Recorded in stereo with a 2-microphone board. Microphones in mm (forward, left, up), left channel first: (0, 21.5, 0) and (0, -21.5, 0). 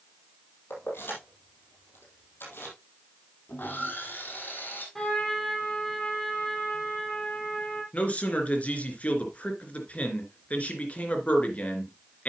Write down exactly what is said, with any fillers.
No sooner did Zizi feel the prick of the pin than she became a bird again,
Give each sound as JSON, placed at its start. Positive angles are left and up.
{"t": 0.7, "sound": "keys jangling", "side_deg": 75, "distance_m": 4.5}
{"t": 3.5, "sound": "sawing", "side_deg": 55, "distance_m": 3.0}
{"t": 5.0, "sound": "a trumpet", "side_deg": 15, "distance_m": 4.0}
{"t": 7.9, "sound": "a man speaking", "side_deg": 35, "distance_m": 3.0}